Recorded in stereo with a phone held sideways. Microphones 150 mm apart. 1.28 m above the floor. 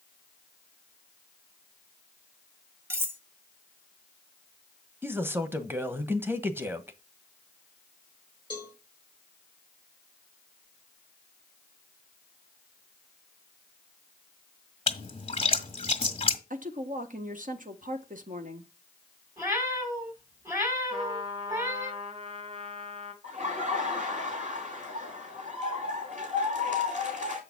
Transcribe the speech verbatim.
She's the sort of girl who can take a joke. I took a walk in your Central Park this morning.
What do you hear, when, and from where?
2.9 s cutlery clinking: 15° right (ahead or behind), 1.2 m
5.0 s a man speaking: 15° right (ahead or behind), 1.1 m
8.5 s a cowbell: 30° right (ahead or behind), 3.5 m
14.9 s a splash: 40° left (ahead or behind), 1.5 m
16.5 s a woman speaking: 65° right (ahead or behind), 1.2 m
19.4 s a cat meowing: 20° right (ahead or behind), 3 m
20.9 s a trumpet: 40° right (ahead or behind), 2.5 m
23.2 s laughter: 60° right (ahead or behind), 2.5 m